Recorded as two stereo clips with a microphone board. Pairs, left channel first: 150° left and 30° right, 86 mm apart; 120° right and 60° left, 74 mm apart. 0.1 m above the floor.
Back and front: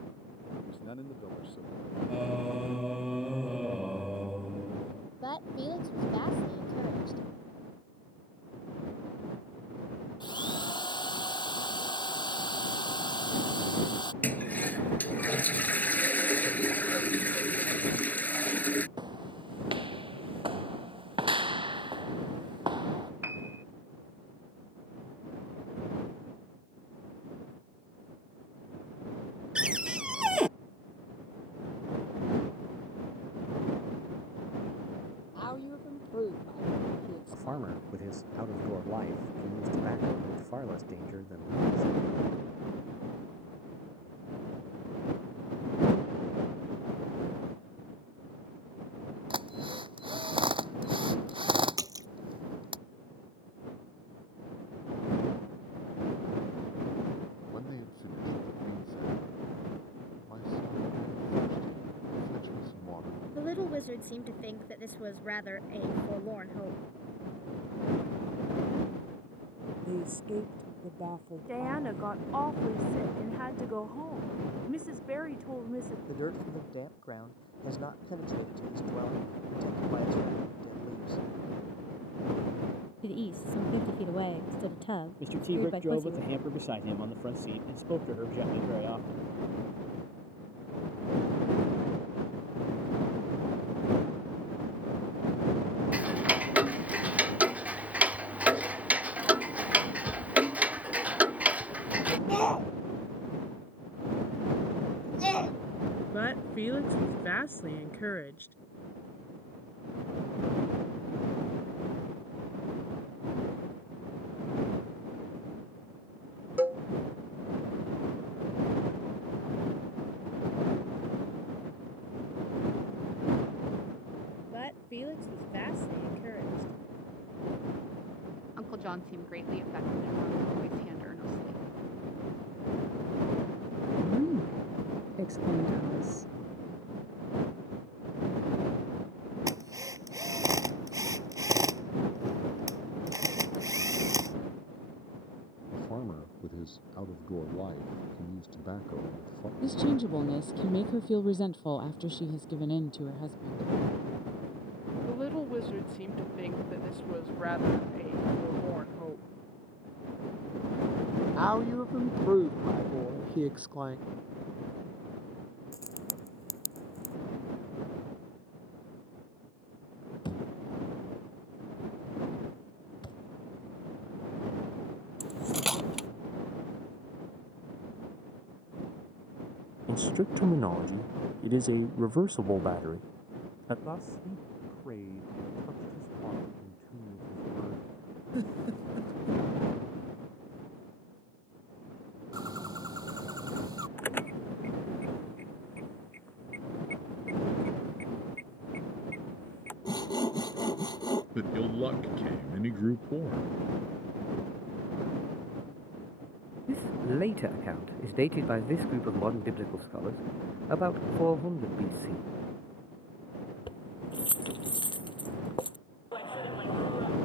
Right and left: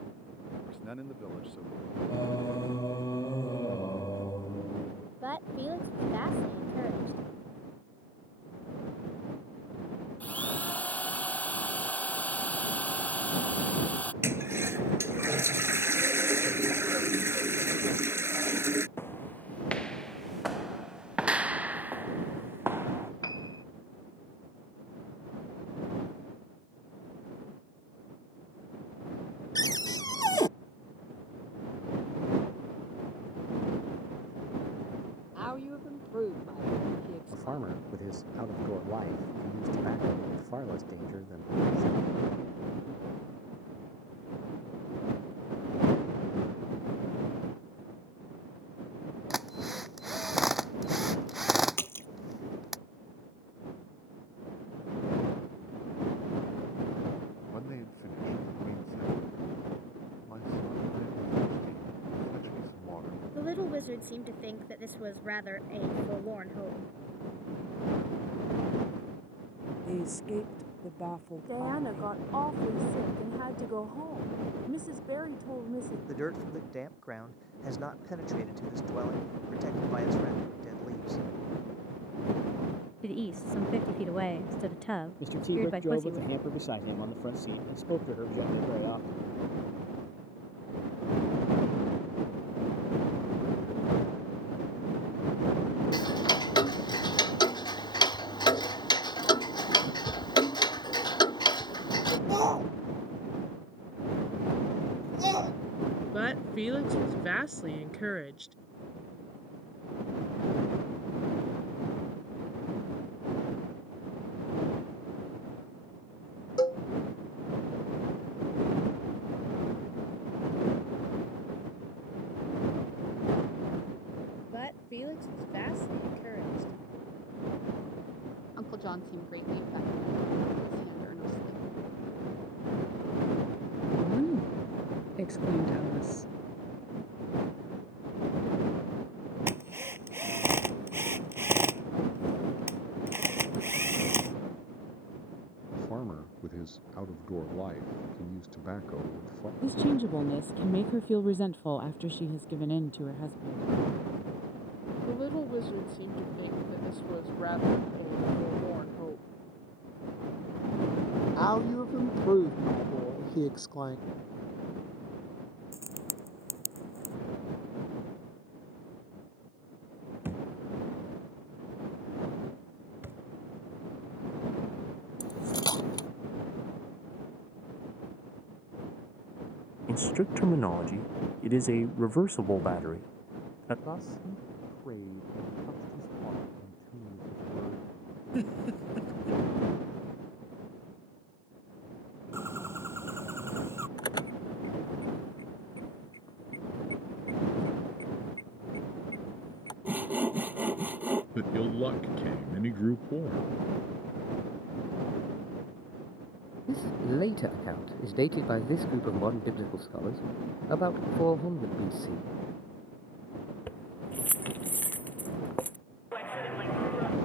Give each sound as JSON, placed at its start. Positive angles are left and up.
{"t": 0.6, "sound": "a man speaking", "azimuth_deg": 145}
{"t": 2.1, "sound": "singing", "azimuth_deg": -110}
{"t": 5.2, "sound": "a woman speaking", "azimuth_deg": 120}
{"t": 10.2, "sound": "a drill", "azimuth_deg": 170}
{"t": 14.2, "sound": "a toilet flushing", "azimuth_deg": 90}
{"t": 19.0, "sound": "footsteps", "azimuth_deg": -65}
{"t": 23.2, "sound": "a piano", "azimuth_deg": -90}
{"t": 29.6, "sound": "a cupboard door", "azimuth_deg": -105}
{"t": 35.4, "sound": "a woman speaking", "azimuth_deg": 135}
{"t": 37.3, "sound": "a man speaking", "azimuth_deg": 25}
{"t": 49.3, "sound": "a drill", "azimuth_deg": -25}
{"t": 51.8, "sound": "a splash", "azimuth_deg": -65}
{"t": 57.5, "sound": "a man speaking", "azimuth_deg": -170}
{"t": 63.4, "sound": "a woman speaking", "azimuth_deg": 100}
{"t": 69.8, "sound": "a woman speaking", "azimuth_deg": -30}
{"t": 71.5, "sound": "a woman speaking", "azimuth_deg": 50}
{"t": 76.1, "sound": "a man speaking", "azimuth_deg": 150}
{"t": 83.0, "sound": "a woman speaking", "azimuth_deg": 160}
{"t": 85.2, "sound": "a man speaking", "azimuth_deg": -85}
{"t": 95.9, "sound": "ticking", "azimuth_deg": -105}
{"t": 102.3, "sound": "a shout", "azimuth_deg": 75}
{"t": 106.1, "sound": "a woman speaking", "azimuth_deg": 135}
{"t": 116.6, "sound": "a cowbell", "azimuth_deg": -100}
{"t": 124.5, "sound": "a woman speaking", "azimuth_deg": -155}
{"t": 128.6, "sound": "a woman speaking", "azimuth_deg": -105}
{"t": 134.0, "sound": "a woman speaking", "azimuth_deg": -40}
{"t": 139.5, "sound": "a drill", "azimuth_deg": 10}
{"t": 145.7, "sound": "a man speaking", "azimuth_deg": 160}
{"t": 149.6, "sound": "a woman speaking", "azimuth_deg": 175}
{"t": 155.1, "sound": "a woman speaking", "azimuth_deg": -125}
{"t": 161.4, "sound": "a woman speaking", "azimuth_deg": -105}
{"t": 165.7, "sound": "a crack", "azimuth_deg": 105}
{"t": 170.2, "sound": "a thud", "azimuth_deg": 120}
{"t": 175.2, "sound": "cutlery clinking", "azimuth_deg": -115}
{"t": 179.9, "sound": "a man speaking", "azimuth_deg": -60}
{"t": 183.8, "sound": "a man speaking", "azimuth_deg": -150}
{"t": 188.3, "sound": "a giggle", "azimuth_deg": -25}
{"t": 192.3, "sound": "a bird", "azimuth_deg": 10}
{"t": 194.0, "sound": "an alarm", "azimuth_deg": -145}
{"t": 199.8, "sound": "sawing", "azimuth_deg": 125}
{"t": 201.3, "sound": "a man speaking", "azimuth_deg": -85}
{"t": 206.7, "sound": "a man speaking", "azimuth_deg": -95}
{"t": 213.7, "sound": "keys jangling", "azimuth_deg": 175}
{"t": 216.1, "sound": "a clap", "azimuth_deg": 170}